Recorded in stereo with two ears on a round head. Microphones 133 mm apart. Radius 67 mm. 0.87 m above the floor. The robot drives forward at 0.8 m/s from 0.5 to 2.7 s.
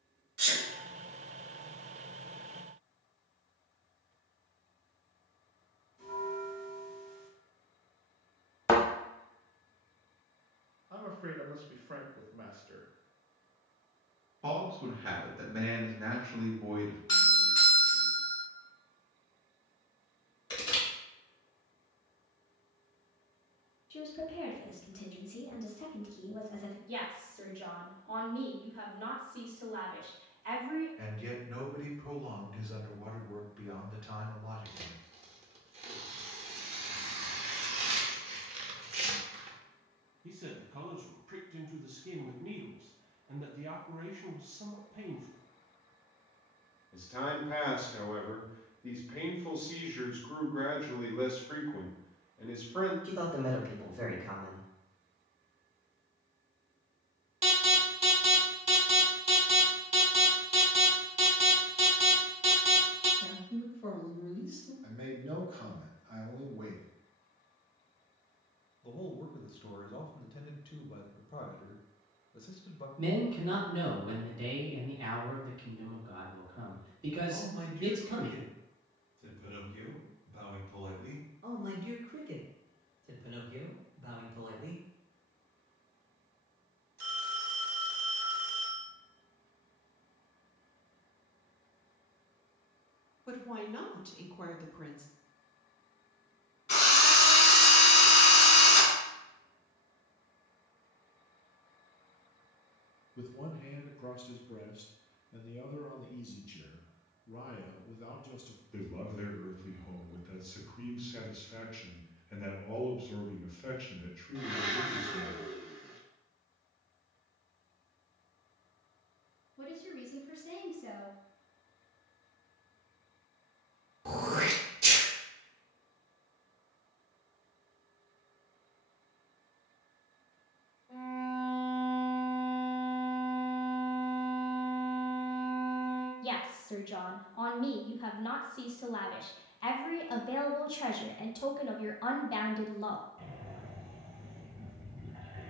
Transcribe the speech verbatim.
I'm afraid I must be frank with master. Hobbes would have it that man is naturally void of She was prepared for this contingency, and a second key was as if it Yes, Sir John, on me you have not ceased to lavish every And yet nobody prolonged his underwater work beyond the time allotted him. He said the colors were pricked into the skin with needles, and that the operation was somewhat painful. As time passed, however, these painful seizures grew gradually less frequent, and his friend She thought the meadow people very common. Captain MacFarlane released the... I made no comment. I only waited. The whole work of the store is often attended to by the proprietor, assisted by... Men cannot know when the day and the hour of the kingdom of God will come, because oh, my dear it's coming. Cricket, said Pinocchio, bowing politely. Oh, my dear Cricket, said Pinocchio, bowing politely. But why not? Inquired the prince. With one hand across his breast and the other on the easy chair, Raya, without justifying, they love their earthly home with that supreme satisfaction and that all-absorbing affection that truly enriches man. What is your reason for saying so? Yes, Sir John, on me you have not ceased to lavish every available treasure and token of your unbounded love.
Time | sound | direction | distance
0.4 | a sneeze | 75° right (ahead or behind) | 1.9 m
6.0 | a bell | centre (ahead or behind) | 1.4 m
8.7 | a thud | 15° left (ahead or behind) | 0.8 m
10.9 | a man speaking | 60° right (ahead or behind) | 0.9 m
14.4 | a man speaking | 25° right (ahead or behind) | 1.0 m
17.1 | a doorbell | 30° left (ahead or behind) | 1.8 m
20.5 | crushing | 30° left (ahead or behind) | 1.4 m
23.9 | a woman speaking | 50° left (ahead or behind) | 1.2 m
26.9 | a woman speaking | 55° right (ahead or behind) | 1.9 m
31.0 | a man speaking | 5° right (ahead or behind) | 1.5 m
34.6 | tearing paper | 45° right (ahead or behind) | 0.6 m
40.2 | a man speaking | 50° right (ahead or behind) | 0.5 m
46.9 | a man speaking | 10° left (ahead or behind) | 1.2 m
53.0 | a man speaking | 15° right (ahead or behind) | 1.9 m
57.4 | an alarm | 45° right (ahead or behind) | 1.1 m
63.2 | a woman speaking | 15° left (ahead or behind) | 1.5 m
64.8 | a man speaking | 35° right (ahead or behind) | 1.0 m
68.8 | a man speaking | 35° left (ahead or behind) | 0.6 m
73.0 | a man speaking | 30° right (ahead or behind) | 1.4 m
77.3 | a man speaking | 60° right (ahead or behind) | 1.7 m
81.4 | a man speaking | 70° right (ahead or behind) | 1.8 m
87.0 | a phone ringing | 75° right (ahead or behind) | 1.1 m
93.3 | a woman speaking | 10° left (ahead or behind) | 0.8 m
96.7 | a drill | 50° left (ahead or behind) | 1.1 m
103.2 | a man speaking | 60° left (ahead or behind) | 0.7 m
108.7 | a man speaking | 5° left (ahead or behind) | 1.2 m
114.3 | a blender | 5° right (ahead or behind) | 0.8 m
119.6 | a woman speaking | 45° left (ahead or behind) | 1.2 m
124.0 | throat clearing | 75° right (ahead or behind) | 1.0 m
130.9 | a violin | centre (ahead or behind) | 1.8 m
136.2 | a woman speaking | 30° left (ahead or behind) | 0.5 m
143.2 | breathing | 30° right (ahead or behind) | 0.9 m